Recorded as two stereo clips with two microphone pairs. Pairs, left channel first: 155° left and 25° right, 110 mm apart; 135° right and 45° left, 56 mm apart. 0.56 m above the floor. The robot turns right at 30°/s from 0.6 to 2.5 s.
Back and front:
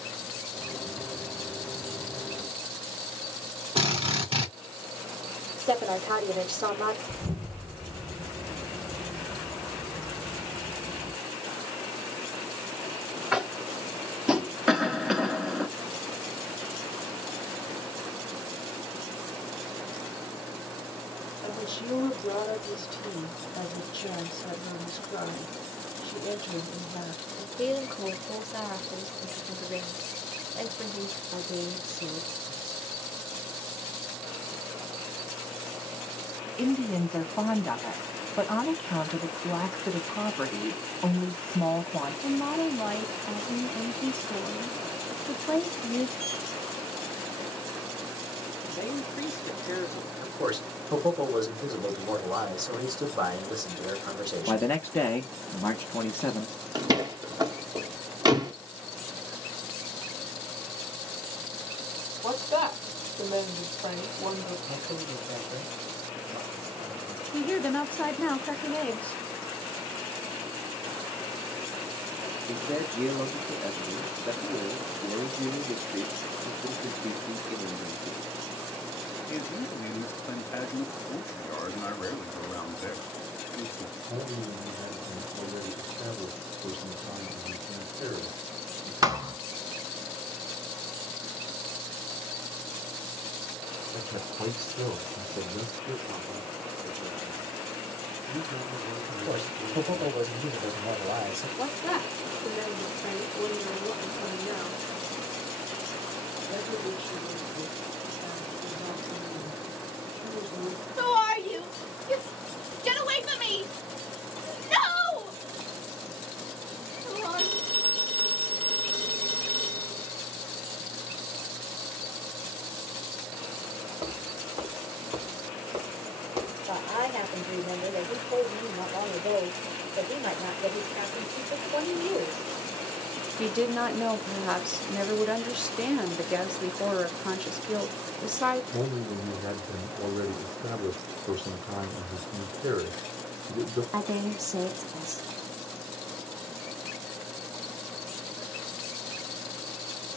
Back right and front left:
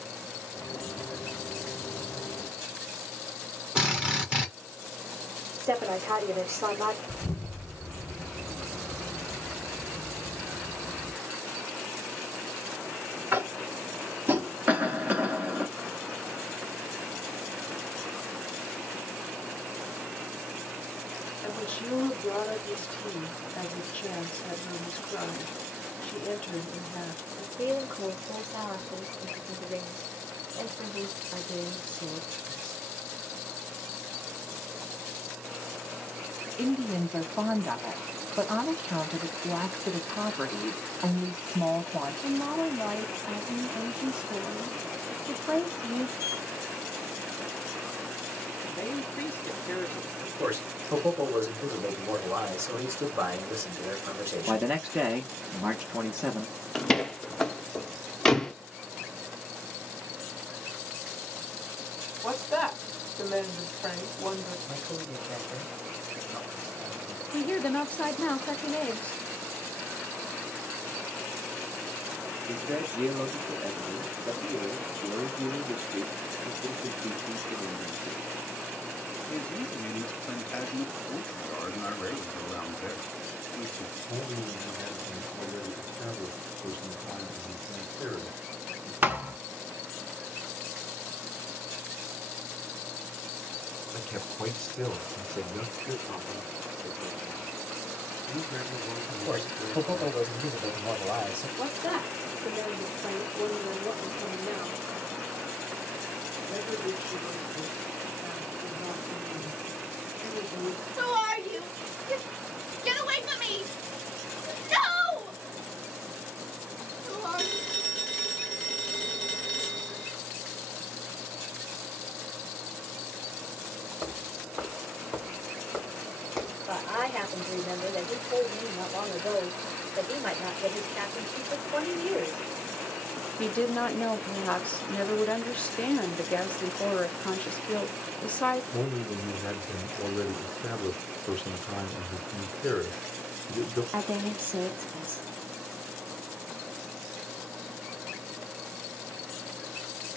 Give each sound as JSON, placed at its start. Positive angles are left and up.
{"t": 3.8, "sound": "a drill", "azimuth_deg": -25, "distance_m": 1.7}
{"t": 5.6, "sound": "a woman speaking", "azimuth_deg": 15, "distance_m": 1.2}
{"t": 7.1, "sound": "an explosion", "azimuth_deg": -75, "distance_m": 0.8}
{"t": 13.3, "sound": "tapping", "azimuth_deg": 55, "distance_m": 0.6}
{"t": 14.7, "sound": "a cough", "azimuth_deg": 60, "distance_m": 0.6}
{"t": 21.4, "sound": "a woman speaking", "azimuth_deg": 175, "distance_m": 1.1}
{"t": 27.6, "sound": "a woman speaking", "azimuth_deg": 65, "distance_m": 1.3}
{"t": 31.3, "sound": "a woman speaking", "azimuth_deg": -60, "distance_m": 1.5}
{"t": 36.6, "sound": "a woman speaking", "azimuth_deg": 95, "distance_m": 0.7}
{"t": 42.2, "sound": "a woman speaking", "azimuth_deg": 95, "distance_m": 0.7}
{"t": 46.2, "sound": "a sliding door", "azimuth_deg": 10, "distance_m": 1.1}
{"t": 48.7, "sound": "a man speaking", "azimuth_deg": -155, "distance_m": 0.9}
{"t": 50.2, "sound": "a man speaking", "azimuth_deg": 15, "distance_m": 1.3}
{"t": 54.5, "sound": "a man speaking", "azimuth_deg": 110, "distance_m": 0.7}
{"t": 56.8, "sound": "a door slam", "azimuth_deg": -60, "distance_m": 0.5}
{"t": 62.2, "sound": "a woman speaking", "azimuth_deg": -35, "distance_m": 2.5}
{"t": 64.7, "sound": "a man speaking", "azimuth_deg": -30, "distance_m": 2.5}
{"t": 67.3, "sound": "a woman speaking", "azimuth_deg": -140, "distance_m": 0.6}
{"t": 72.5, "sound": "a man speaking", "azimuth_deg": 30, "distance_m": 0.9}
{"t": 79.3, "sound": "a man speaking", "azimuth_deg": -170, "distance_m": 0.9}
{"t": 84.1, "sound": "a man speaking", "azimuth_deg": 5, "distance_m": 1.7}
{"t": 89.0, "sound": "a thud", "azimuth_deg": 10, "distance_m": 0.6}
{"t": 93.9, "sound": "a man speaking", "azimuth_deg": -55, "distance_m": 1.6}
{"t": 95.9, "sound": "a man speaking", "azimuth_deg": -40, "distance_m": 2.5}
{"t": 99.1, "sound": "a man speaking", "azimuth_deg": -25, "distance_m": 2.5}
{"t": 101.6, "sound": "a woman speaking", "azimuth_deg": 85, "distance_m": 1.4}
{"t": 106.5, "sound": "a woman speaking", "azimuth_deg": -10, "distance_m": 1.9}
{"t": 111.0, "sound": "a shout", "azimuth_deg": 95, "distance_m": 1.0}
{"t": 117.4, "sound": "a phone ringing", "azimuth_deg": -50, "distance_m": 2.5}
{"t": 124.0, "sound": "footsteps", "azimuth_deg": -10, "distance_m": 1.9}
{"t": 126.7, "sound": "a woman speaking", "azimuth_deg": -25, "distance_m": 2.5}
{"t": 133.4, "sound": "a woman speaking", "azimuth_deg": -100, "distance_m": 0.7}
{"t": 138.7, "sound": "a man speaking", "azimuth_deg": -55, "distance_m": 1.8}
{"t": 143.9, "sound": "a woman speaking", "azimuth_deg": 15, "distance_m": 0.8}